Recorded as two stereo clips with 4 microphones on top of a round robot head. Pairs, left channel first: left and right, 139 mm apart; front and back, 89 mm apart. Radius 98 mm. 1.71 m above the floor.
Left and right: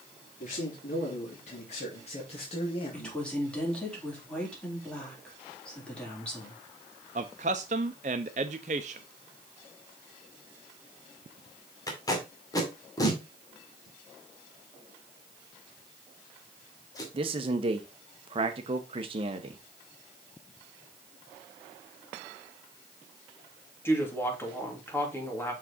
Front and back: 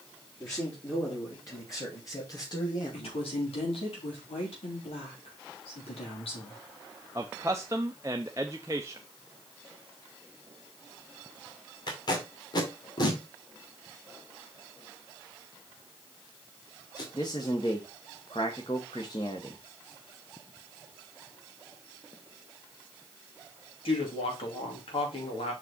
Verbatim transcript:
There seems no other way to make certain except to stir the animal. It was indented with white and black, said the damsel. Of custom and education. This is indeed practical Christianity. Judith walked along, talking aloud.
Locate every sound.
0.4 s a man speaking: 60° left, 3 m; by 3.2 s 35° left, 1.9 m
2.9 s a woman speaking: 5° left, 3.5 m
7.2 s a man speaking: 115° right, 0.5 m
11.9 s tape being pulled: 30° left, 2 m
17.1 s a man speaking: 55° right, 0.8 m
23.9 s a woman speaking: 15° left, 2.5 m